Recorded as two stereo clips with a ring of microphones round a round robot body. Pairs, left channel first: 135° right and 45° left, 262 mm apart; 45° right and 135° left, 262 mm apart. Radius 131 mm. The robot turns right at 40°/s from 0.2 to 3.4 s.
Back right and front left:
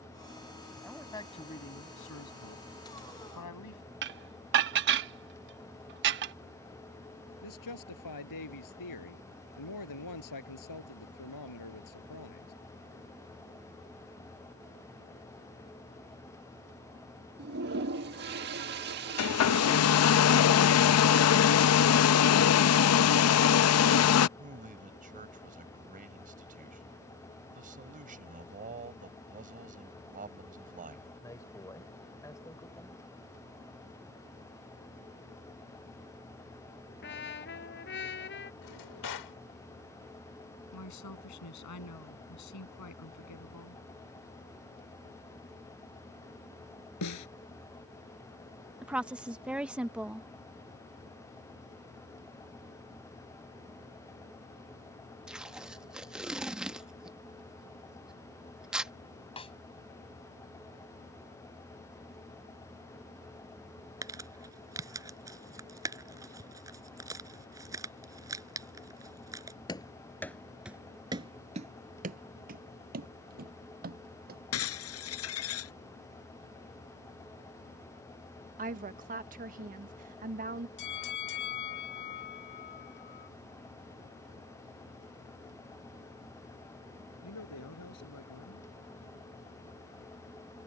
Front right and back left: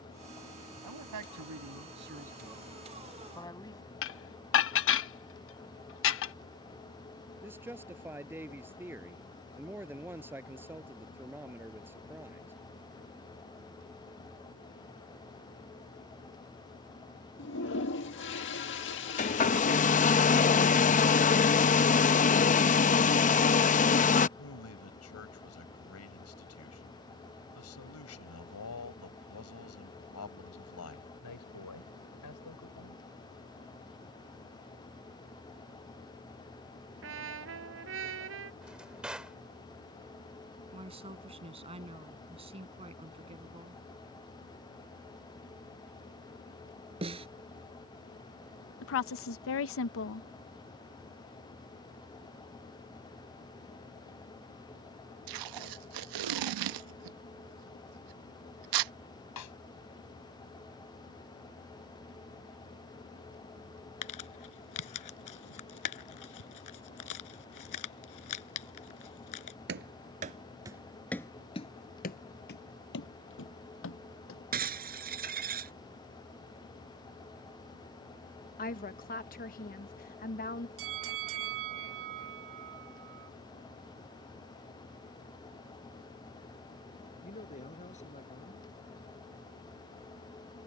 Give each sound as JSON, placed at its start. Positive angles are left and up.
{"t": 0.8, "sound": "a man speaking", "azimuth_deg": 135}
{"t": 4.0, "sound": "dishes clattering", "azimuth_deg": -5}
{"t": 7.4, "sound": "a man speaking", "azimuth_deg": -145}
{"t": 17.4, "sound": "a toilet flushing", "azimuth_deg": -5}
{"t": 19.2, "sound": "a hair dryer", "azimuth_deg": -105}
{"t": 24.4, "sound": "a man speaking", "azimuth_deg": -15}
{"t": 31.2, "sound": "a man speaking", "azimuth_deg": -55}
{"t": 37.0, "sound": "a trumpet", "azimuth_deg": 175}
{"t": 38.6, "sound": "a drawer", "azimuth_deg": -140}
{"t": 40.7, "sound": "a woman speaking", "azimuth_deg": -155}
{"t": 47.0, "sound": "a snare drum", "azimuth_deg": -155}
{"t": 48.8, "sound": "a woman speaking", "azimuth_deg": -40}
{"t": 55.3, "sound": "tape being pulled", "azimuth_deg": 130}
{"t": 59.4, "sound": "a snare drum", "azimuth_deg": -65}
{"t": 64.0, "sound": "crumpling", "azimuth_deg": -30}
{"t": 69.7, "sound": "running footsteps", "azimuth_deg": 160}
{"t": 74.5, "sound": "breaking glass", "azimuth_deg": -170}
{"t": 78.6, "sound": "a woman speaking", "azimuth_deg": 0}
{"t": 80.8, "sound": "a bell", "azimuth_deg": 175}
{"t": 87.2, "sound": "a man speaking", "azimuth_deg": -110}